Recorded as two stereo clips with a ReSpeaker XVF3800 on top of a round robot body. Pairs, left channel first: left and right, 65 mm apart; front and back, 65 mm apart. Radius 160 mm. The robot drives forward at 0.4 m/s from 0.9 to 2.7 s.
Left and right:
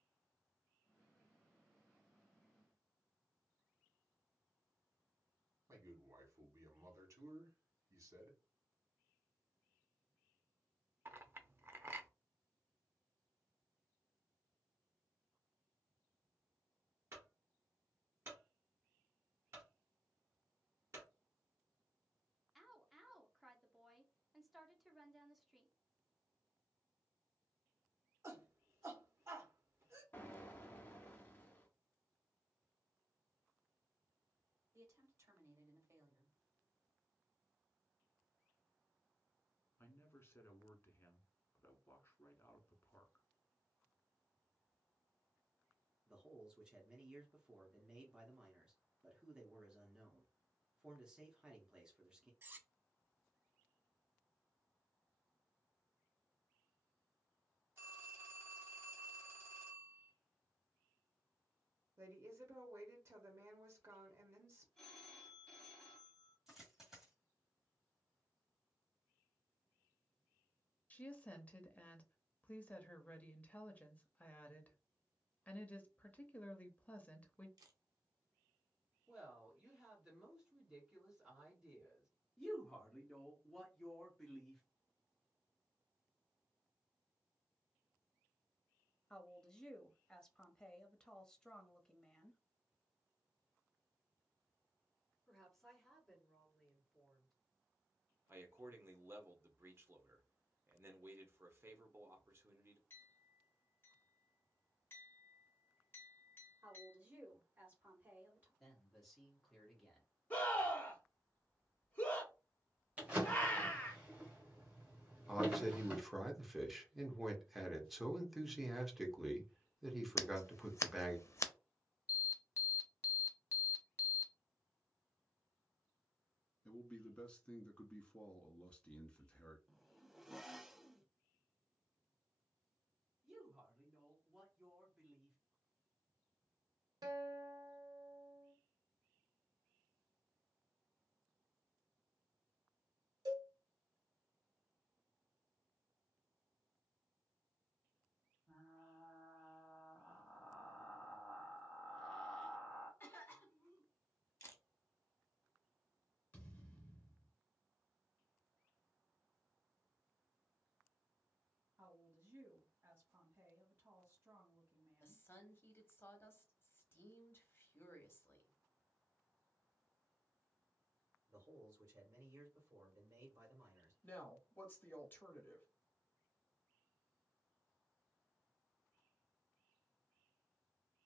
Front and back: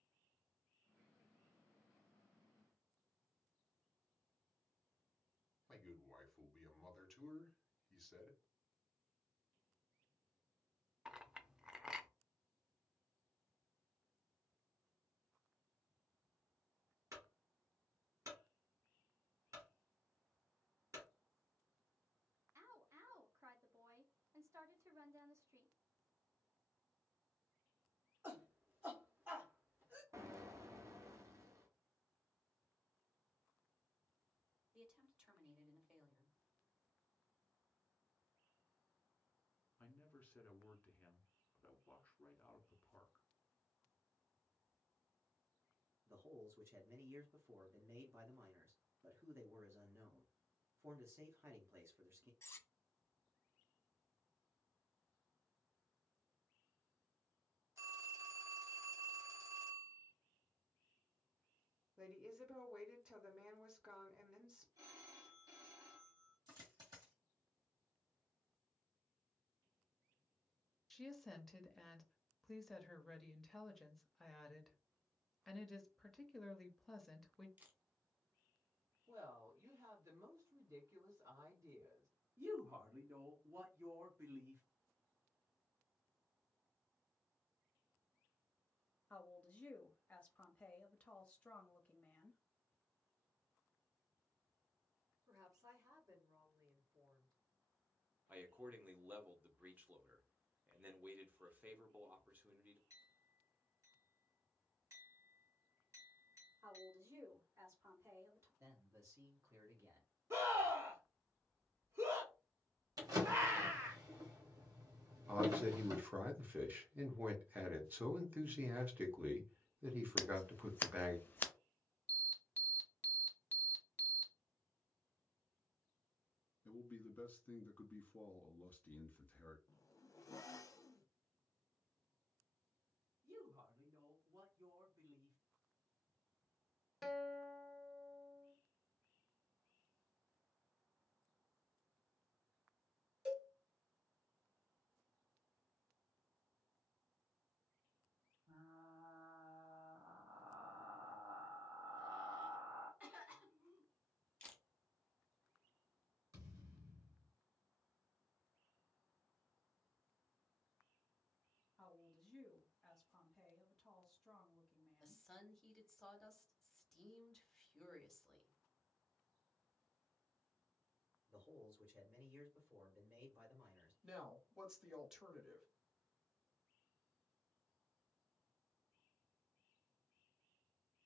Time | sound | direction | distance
5.7 | a man speaking | 85° right | 1.4 m
11.1 | a clink | 110° right | 0.7 m
17.1 | a clunk | 140° right | 1.6 m
22.6 | a woman speaking | straight behind | 1.0 m
28.2 | a shout | 125° right | 1.4 m
30.1 | an explosion | 145° left | 0.7 m
34.7 | a woman speaking | 105° right | 1.6 m
39.8 | a man speaking | 60° left | 1.0 m
46.1 | a man speaking | 160° right | 0.9 m
52.4 | cutlery clinking | 40° right | 0.7 m
57.8 | a phone ringing | 140° right | 1.2 m
62.0 | a woman speaking | 105° right | 1.0 m
64.8 | a phone ringing | 170° left | 1.1 m
66.5 | a dropped coin | 170° right | 1.8 m
70.9 | a woman speaking | 85° left | 0.9 m
77.6 | a camera shutter | 115° right | 0.7 m
79.1 | a woman speaking | 165° right | 1.7 m
82.4 | a man speaking | 170° left | 1.0 m
89.1 | a woman speaking | 30° left | 0.7 m
95.3 | a woman speaking | 175° left | 1.7 m
98.3 | a man speaking | 120° right | 1.0 m
102.9 | a clink | 145° left | 1.6 m
106.6 | a woman speaking | 145° right | 2 m
108.6 | a man speaking | 175° left | 1.3 m
110.3 | a scream | 145° left | 1.3 m
113.0 | a drawer | 160° right | 1.3 m
115.3 | a man speaking | 175° right | 1.0 m
120.2 | scissors | 55° left | 0.5 m
122.1 | an alarm | 50° left | 0.7 m
126.7 | a man speaking | 35° left | 1.0 m
129.7 | a zipper | 5° right | 0.5 m
133.2 | a man speaking | 170° right | 1.4 m
137.0 | a guitar | 90° right | 0.7 m
143.2 | a cowbell | 105° right | 1.3 m
148.5 | frying | 170° left | 1.0 m
153.0 | a cough | 125° left | 1.4 m
154.4 | a camera shutter | 65° left | 0.9 m
156.3 | a thud | 150° left | 1.9 m
161.8 | a woman speaking | 85° right | 1.3 m
165.0 | a woman speaking | 80° left | 1.1 m
171.3 | a man speaking | 120° right | 1.7 m
174.0 | a woman speaking | 110° left | 1.6 m